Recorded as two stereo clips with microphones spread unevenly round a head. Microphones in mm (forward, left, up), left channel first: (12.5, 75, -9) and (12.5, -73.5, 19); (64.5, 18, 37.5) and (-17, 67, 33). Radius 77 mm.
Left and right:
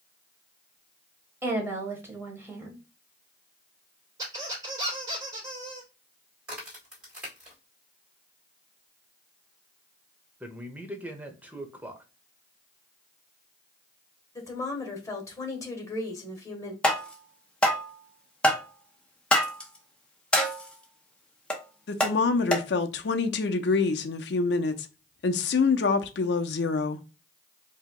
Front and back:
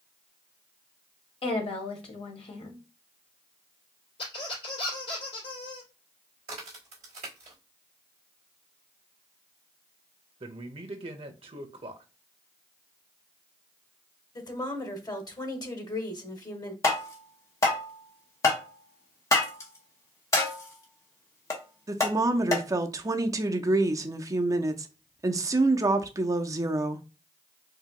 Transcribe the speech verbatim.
Annabelle lifted one hand. Then we meet again at two o'clock. The thermometer fell twenty-two degrees in a few minutes. The thermometer fell twenty-two degrees in a few minutes and soon dropped below zero.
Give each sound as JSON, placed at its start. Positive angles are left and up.
{"t": 1.4, "sound": "a woman speaking", "azimuth_deg": -15, "distance_m": 1.4}
{"t": 4.2, "sound": "a squeak", "azimuth_deg": -30, "distance_m": 3.0}
{"t": 6.5, "sound": "a crack", "azimuth_deg": -165, "distance_m": 2.0}
{"t": 10.4, "sound": "a man speaking", "azimuth_deg": -175, "distance_m": 0.7}
{"t": 14.3, "sound": "a woman speaking", "azimuth_deg": 20, "distance_m": 1.3}
{"t": 16.8, "sound": "tapping", "azimuth_deg": -5, "distance_m": 0.8}
{"t": 21.9, "sound": "a woman speaking", "azimuth_deg": 95, "distance_m": 0.6}